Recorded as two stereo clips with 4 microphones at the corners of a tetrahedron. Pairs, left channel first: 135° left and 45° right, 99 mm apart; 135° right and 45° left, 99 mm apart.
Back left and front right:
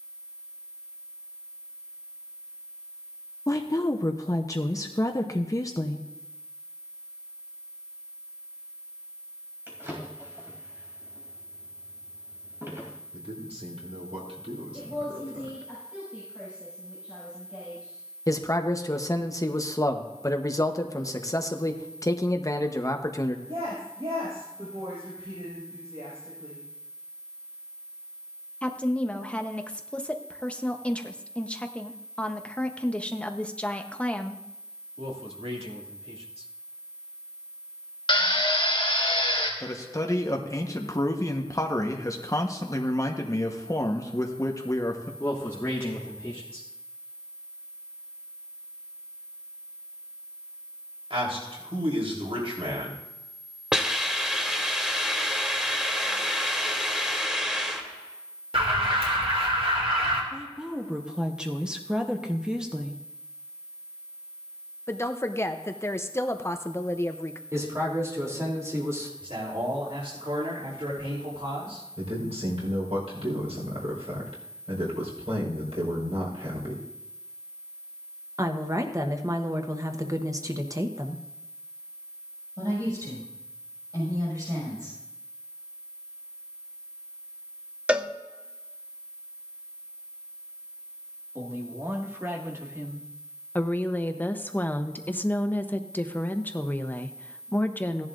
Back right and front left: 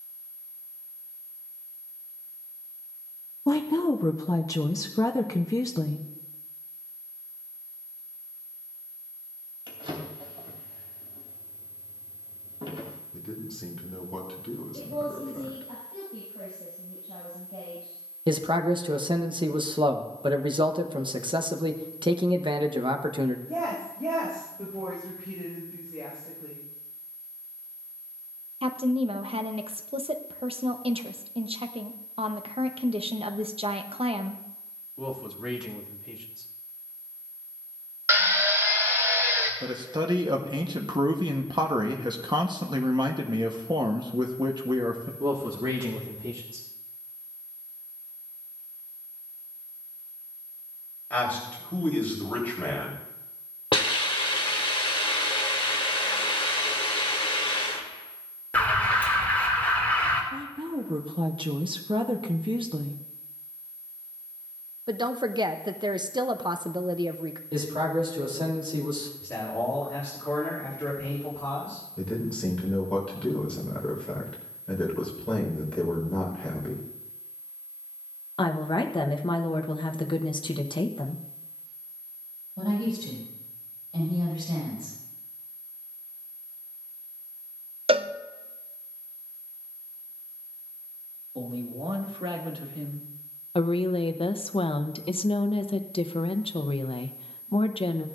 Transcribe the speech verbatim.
"Why, no," replied Joyce, rather confusedly. It didn't seem to know what to do as a It was matter of fact. indeed a filthy process in which I was engaged. His progress to ascendancy was slow, but it resulted from successively taking advantage of opportunity. Yes, yes, the boys repeated enthusiastically. Captain Nemo had an explicit personal interest in checking on the current condition of this giant clam. Wolf was raging with impatience. But a study of ancient Peruvian pottery has constantly reminded me of forms with which we are... Wolf was raging with impatience. Asked, "Who is the rich man?" "I know," replied Joyce, rather confusedly. But don't forget that there is still a possibility of recall. His progress to ascendancy was... Is that all? Asked the coroner, after a painful pause. It didn't seem to know what to do, as a matter of fact, and it was plain that they were not happy. "I will write them if my lord will have the goodness to dictate them." "But I used to, and he understands." Only one fragment of him. A relay thus wound is known as a differential relay, more generally.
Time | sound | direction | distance
3.5 | a woman speaking | straight behind | 0.7 m
9.7 | a drawer | 20° left | 3 m
13.1 | a man speaking | 50° right | 3 m
14.7 | a woman speaking | 35° left | 6 m
18.3 | a man speaking | 80° left | 1.0 m
23.5 | a woman speaking | 15° right | 5 m
28.6 | a woman speaking | 55° left | 0.9 m
35.0 | a man speaking | 40° right | 2.5 m
38.1 | a drill | 105° left | 2.5 m
39.6 | a man speaking | 80° left | 1.1 m
45.2 | a man speaking | 75° left | 1.6 m
51.1 | a man speaking | 65° right | 3.5 m
53.7 | a hiss | 130° right | 1.7 m
58.5 | an alarm | 65° right | 2.5 m
60.3 | a woman speaking | 35° left | 0.9 m
64.9 | a woman speaking | 75° left | 0.7 m
67.5 | a man speaking | 15° left | 3 m
69.2 | a man speaking | 70° right | 3.5 m
72.0 | a man speaking | 60° right | 4.5 m
78.4 | a woman speaking | 100° right | 1.1 m
82.6 | a woman speaking | 10° left | 6.5 m
87.9 | a cowbell | 30° left | 0.6 m
91.3 | a man speaking | 20° left | 1.9 m
93.5 | a woman speaking | 155° right | 0.8 m